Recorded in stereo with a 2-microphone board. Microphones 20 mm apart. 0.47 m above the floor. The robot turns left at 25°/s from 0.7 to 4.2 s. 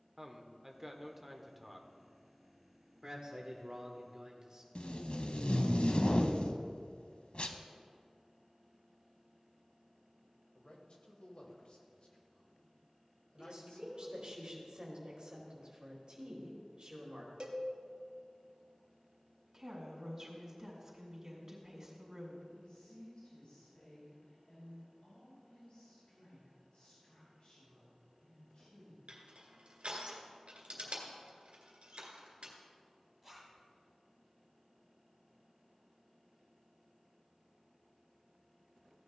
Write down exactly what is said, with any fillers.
Um, I've got no time to talk. Perhaps I did wrong in going to s- Right to the lovers, Mister Bond. And I It's do strange that she should send an acceptance for a tea, she remarked. Kara rose from his desk and began to pace the room. He seized his spade, and all his strength struck Shiro in killing.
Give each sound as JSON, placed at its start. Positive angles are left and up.
{"t": 0.2, "sound": "a man speaking", "side_deg": -15, "distance_m": 0.9}
{"t": 3.0, "sound": "a man speaking", "side_deg": -35, "distance_m": 1.6}
{"t": 4.8, "sound": "tape being pulled", "side_deg": 80, "distance_m": 0.7}
{"t": 10.5, "sound": "a man speaking", "side_deg": 60, "distance_m": 2.0}
{"t": 13.4, "sound": "a woman speaking", "side_deg": -55, "distance_m": 2.0}
{"t": 17.4, "sound": "a cowbell", "side_deg": -50, "distance_m": 1.1}
{"t": 19.5, "sound": "a woman speaking", "side_deg": -25, "distance_m": 3.0}
{"t": 22.5, "sound": "a woman speaking", "side_deg": 75, "distance_m": 3.5}
{"t": 29.1, "sound": "crushing", "side_deg": -85, "distance_m": 2.0}
{"t": 33.2, "sound": "a zipper", "side_deg": 0, "distance_m": 3.5}